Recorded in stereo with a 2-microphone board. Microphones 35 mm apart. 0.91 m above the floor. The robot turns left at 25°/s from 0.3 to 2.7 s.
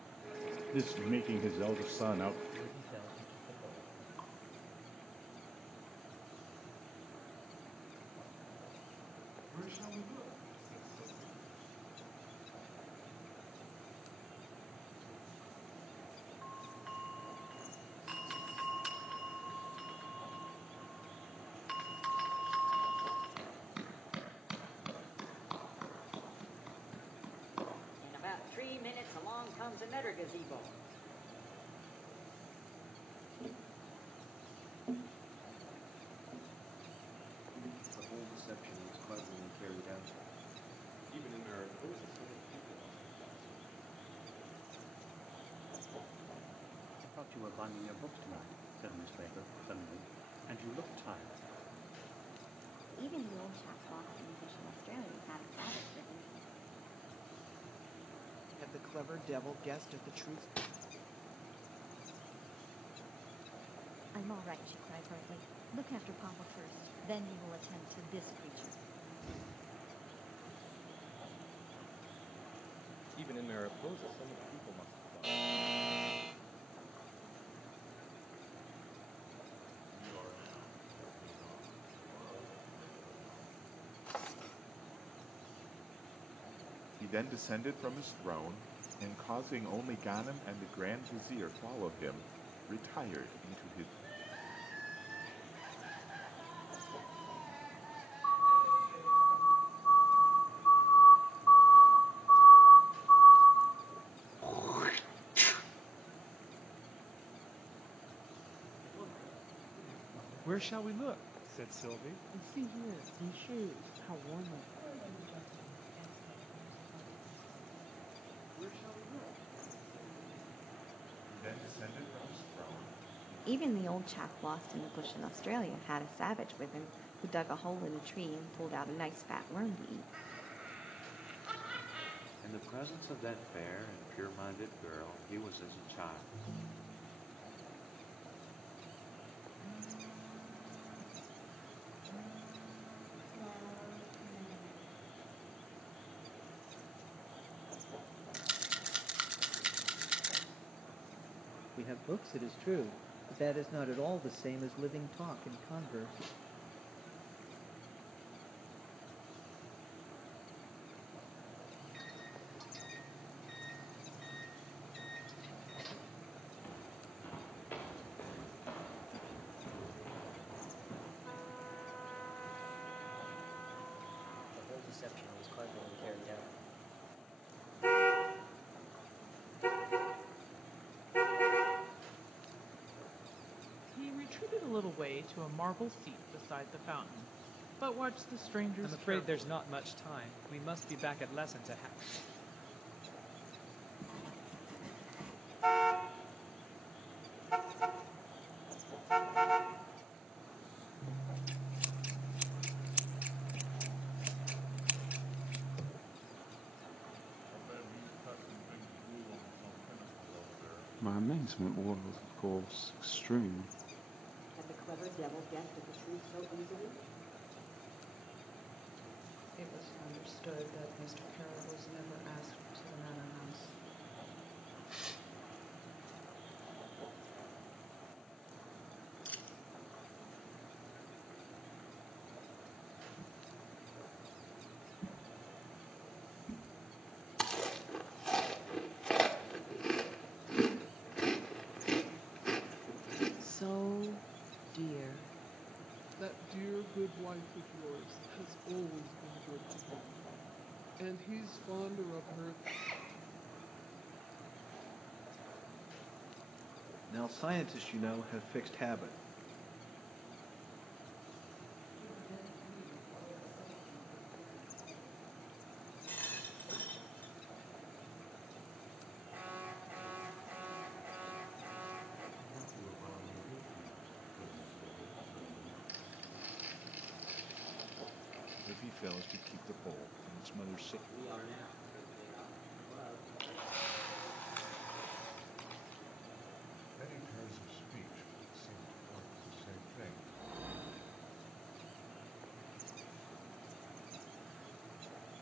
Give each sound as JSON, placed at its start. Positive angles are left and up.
{"t": 0.7, "sound": "a man speaking", "azimuth_deg": -45, "distance_m": 0.7}
{"t": 2.6, "sound": "a man speaking", "side_deg": -70, "distance_m": 4.5}
{"t": 4.2, "sound": "dripping", "side_deg": -15, "distance_m": 2.0}
{"t": 9.5, "sound": "a man speaking", "side_deg": -65, "distance_m": 6.5}
{"t": 16.4, "sound": "a doorbell", "side_deg": -15, "distance_m": 5.0}
{"t": 23.4, "sound": "a clap", "side_deg": -15, "distance_m": 6.0}
{"t": 28.0, "sound": "a man speaking", "side_deg": 85, "distance_m": 2.0}
{"t": 33.4, "sound": "tapping", "side_deg": -60, "distance_m": 2.5}
{"t": 38.0, "sound": "a man speaking", "side_deg": -45, "distance_m": 1.6}
{"t": 41.1, "sound": "a man speaking", "side_deg": 0, "distance_m": 2.5}
{"t": 47.0, "sound": "a man speaking", "side_deg": -70, "distance_m": 1.6}
{"t": 53.0, "sound": "a woman speaking", "side_deg": 45, "distance_m": 1.7}
{"t": 55.5, "sound": "tearing paper", "side_deg": 85, "distance_m": 6.0}
{"t": 58.6, "sound": "a man speaking", "side_deg": -20, "distance_m": 0.9}
{"t": 60.6, "sound": "crumpling", "side_deg": 45, "distance_m": 1.2}
{"t": 64.1, "sound": "a woman speaking", "side_deg": -50, "distance_m": 1.0}
{"t": 69.2, "sound": "an explosion", "side_deg": 10, "distance_m": 1.7}
{"t": 73.2, "sound": "a man speaking", "side_deg": 40, "distance_m": 0.9}
{"t": 75.2, "sound": "a buzzer", "side_deg": -10, "distance_m": 0.6}
{"t": 79.9, "sound": "a man speaking", "side_deg": -45, "distance_m": 8.5}
{"t": 84.1, "sound": "a drawer", "side_deg": 40, "distance_m": 0.5}
{"t": 87.0, "sound": "a man speaking", "side_deg": -70, "distance_m": 0.9}
{"t": 94.0, "sound": "crying", "side_deg": -15, "distance_m": 7.0}
{"t": 98.2, "sound": "a siren", "side_deg": 70, "distance_m": 7.0}
{"t": 104.4, "sound": "throat clearing", "side_deg": 70, "distance_m": 0.8}
{"t": 108.8, "sound": "a man speaking", "side_deg": 15, "distance_m": 6.5}
{"t": 110.5, "sound": "a man speaking", "side_deg": 10, "distance_m": 0.5}
{"t": 112.3, "sound": "a woman speaking", "side_deg": -60, "distance_m": 0.8}
{"t": 114.7, "sound": "a woman speaking", "side_deg": -75, "distance_m": 6.0}
{"t": 118.6, "sound": "a man speaking", "side_deg": -40, "distance_m": 1.8}
{"t": 121.3, "sound": "a man speaking", "side_deg": -35, "distance_m": 6.0}
{"t": 123.5, "sound": "a woman speaking", "side_deg": 25, "distance_m": 1.1}
{"t": 130.1, "sound": "laughter", "side_deg": -25, "distance_m": 4.5}
{"t": 132.4, "sound": "a man speaking", "side_deg": 70, "distance_m": 1.5}
{"t": 136.3, "sound": "a ringtone", "side_deg": 55, "distance_m": 1.0}
{"t": 139.5, "sound": "a phone buzzing", "side_deg": -30, "distance_m": 3.0}
{"t": 143.2, "sound": "a woman speaking", "side_deg": -10, "distance_m": 5.5}
{"t": 148.3, "sound": "a rattle", "side_deg": -30, "distance_m": 0.8}
{"t": 151.8, "sound": "a man speaking", "side_deg": -25, "distance_m": 0.6}
{"t": 156.2, "sound": "a snare drum", "side_deg": -5, "distance_m": 2.0}
{"t": 161.8, "sound": "a microwave", "side_deg": 0, "distance_m": 3.0}
{"t": 166.6, "sound": "footsteps", "side_deg": 65, "distance_m": 8.5}
{"t": 171.2, "sound": "a trumpet", "side_deg": 50, "distance_m": 2.5}
{"t": 174.6, "sound": "a man speaking", "side_deg": -5, "distance_m": 4.0}
{"t": 177.8, "sound": "a car horn", "side_deg": 65, "distance_m": 8.0}
{"t": 184.0, "sound": "a woman speaking", "side_deg": -30, "distance_m": 0.9}
{"t": 188.8, "sound": "a man speaking", "side_deg": 15, "distance_m": 0.6}
{"t": 192.0, "sound": "tearing paper", "side_deg": 25, "distance_m": 6.0}
{"t": 194.0, "sound": "writing", "side_deg": -35, "distance_m": 2.0}
{"t": 195.6, "sound": "a car horn", "side_deg": -10, "distance_m": 2.5}
{"t": 201.0, "sound": "scissors", "side_deg": -45, "distance_m": 0.9}
{"t": 207.5, "sound": "a man speaking", "side_deg": -85, "distance_m": 4.0}
{"t": 211.0, "sound": "a man speaking", "side_deg": 35, "distance_m": 0.8}
{"t": 214.6, "sound": "a man speaking", "side_deg": 30, "distance_m": 2.5}
{"t": 219.6, "sound": "a woman speaking", "side_deg": 0, "distance_m": 3.0}
{"t": 224.9, "sound": "tearing paper", "side_deg": -20, "distance_m": 2.0}
{"t": 229.2, "sound": "a dropped coin", "side_deg": 50, "distance_m": 1.5}
{"t": 233.2, "sound": "a whoosh", "side_deg": 40, "distance_m": 4.5}
{"t": 237.4, "sound": "chewing", "side_deg": 20, "distance_m": 1.7}
{"t": 243.4, "sound": "a woman speaking", "side_deg": 30, "distance_m": 0.7}
{"t": 246.2, "sound": "a woman speaking", "side_deg": -30, "distance_m": 1.0}
{"t": 252.7, "sound": "a drill", "side_deg": 15, "distance_m": 4.5}
{"t": 257.1, "sound": "a man speaking", "side_deg": -15, "distance_m": 1.3}
{"t": 262.0, "sound": "a man speaking", "side_deg": 40, "distance_m": 7.5}
{"t": 266.1, "sound": "a rattle", "side_deg": 75, "distance_m": 3.5}
{"t": 269.3, "sound": "an alarm", "side_deg": -55, "distance_m": 5.5}
{"t": 272.4, "sound": "a man speaking", "side_deg": 35, "distance_m": 8.0}
{"t": 275.9, "sound": "crumpling", "side_deg": -65, "distance_m": 2.0}
{"t": 278.6, "sound": "a man speaking", "side_deg": 0, "distance_m": 1.0}
{"t": 281.1, "sound": "a man speaking", "side_deg": -45, "distance_m": 3.0}
{"t": 283.4, "sound": "a camera shutter", "side_deg": 65, "distance_m": 6.5}
{"t": 287.0, "sound": "a man speaking", "side_deg": 15, "distance_m": 3.0}
{"t": 290.3, "sound": "a whoosh", "side_deg": -60, "distance_m": 2.0}